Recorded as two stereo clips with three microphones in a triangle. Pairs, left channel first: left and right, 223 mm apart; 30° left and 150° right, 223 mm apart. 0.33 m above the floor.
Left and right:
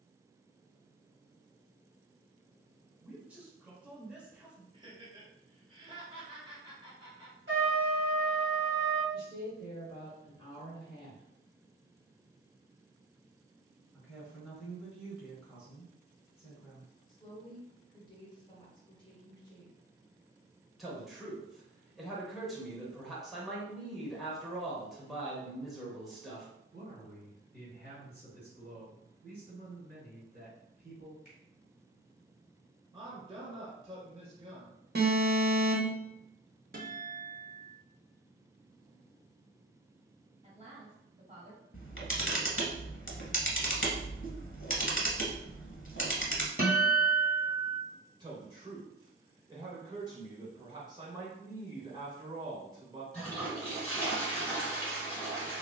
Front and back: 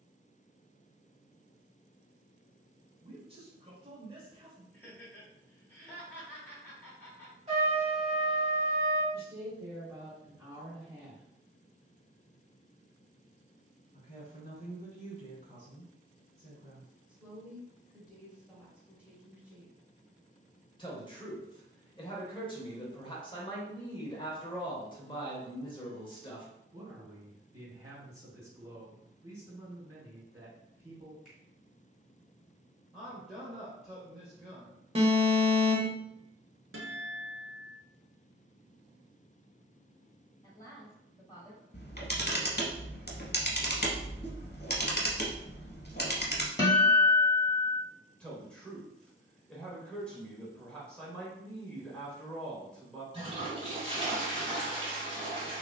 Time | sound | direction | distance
3.0 | a man speaking | 165° right | 1.0 m
4.7 | laughter | 45° right | 1.5 m
7.5 | a trumpet | 90° right | 1.3 m
9.1 | a woman speaking | 140° left | 1.1 m
13.9 | a woman speaking | 5° right | 1.7 m
17.1 | a woman speaking | 130° left | 1.1 m
20.8 | a man speaking | straight ahead | 0.9 m
26.7 | a man speaking | 80° right | 1.6 m
31.2 | a finger snap | 65° right | 1.4 m
32.9 | a man speaking | 60° right | 0.9 m
35.0 | an alarm | 95° right | 0.7 m
36.7 | a guitar | 140° right | 0.9 m
40.4 | a woman speaking | 40° right | 1.3 m
41.7 | a camera shutter | 70° left | 0.7 m
46.6 | a guitar | 50° right | 1.1 m
48.2 | a man speaking | 50° right | 0.9 m
53.1 | a toilet flushing | 170° left | 1.5 m